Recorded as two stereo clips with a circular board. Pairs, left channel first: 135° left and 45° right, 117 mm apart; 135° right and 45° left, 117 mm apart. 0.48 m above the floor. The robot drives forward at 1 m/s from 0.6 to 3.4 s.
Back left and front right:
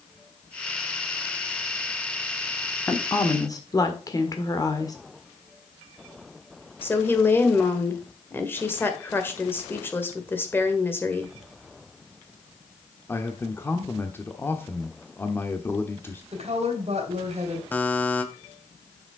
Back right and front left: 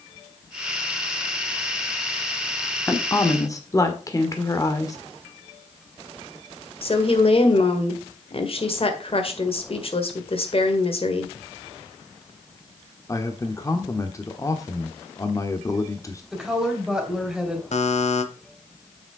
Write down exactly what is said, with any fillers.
An ominous light came to her eyes. So he lay and moaned, and she sat crushed and speechless with despairing misery. I have been complimented often on my ability to... The colored butler had a...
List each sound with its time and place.
2.9 s a woman speaking: 175° left, 1.3 m; by 5.0 s straight behind, 1.6 m
6.8 s a woman speaking: 155° right, 1.6 m
13.1 s a man speaking: 170° right, 1.1 m
16.3 s a woman speaking: 40° right, 2.5 m
17.7 s a buzzer: 150° right, 1.0 m